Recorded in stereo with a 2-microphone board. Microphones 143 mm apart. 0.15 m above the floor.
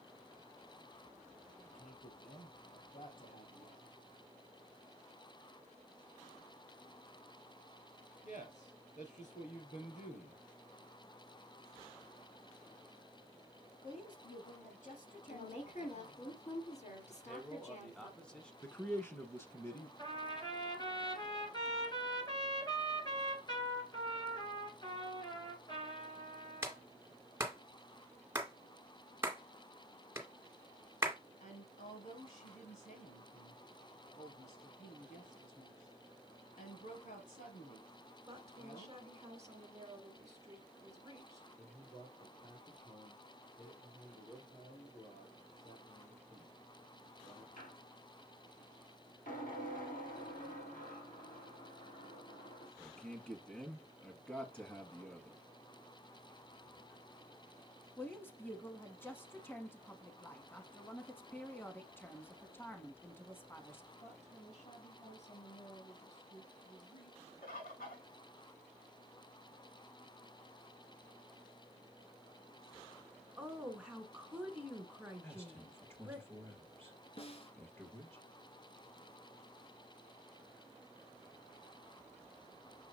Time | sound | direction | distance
1.6 | a man speaking | 75° left (ahead or behind) | 5.5 m
8.2 | a man speaking | 60° left (ahead or behind) | 4 m
13.8 | a woman speaking | 60° left (ahead or behind) | 2.5 m
15.3 | a woman speaking | 55° left (ahead or behind) | 3 m
17.1 | a man speaking | 5° left (ahead or behind) | 1.1 m
18.6 | a man speaking | 20° left (ahead or behind) | 1.5 m
20.0 | a trumpet | 30° left (ahead or behind) | 2.5 m
26.6 | a clap | 15° right (ahead or behind) | 2.5 m
31.4 | a woman speaking | 65° left (ahead or behind) | 3.5 m
38.3 | a woman speaking | 25° right (ahead or behind) | 1.7 m
41.6 | a man speaking | 65° left (ahead or behind) | 3.5 m
47.6 | a squeak | 75° left (ahead or behind) | 2 m
52.8 | a man speaking | 10° left (ahead or behind) | 1.5 m
58.0 | a woman speaking | 15° left (ahead or behind) | 1.1 m
64.0 | a woman speaking | 55° left (ahead or behind) | 3.5 m
67.4 | a bird | 85° left | 3.5 m
73.4 | a woman speaking | 10° right (ahead or behind) | 1.9 m
75.2 | a man speaking | 20° left (ahead or behind) | 2 m
77.2 | a snare drum | 45° left (ahead or behind) | 0.9 m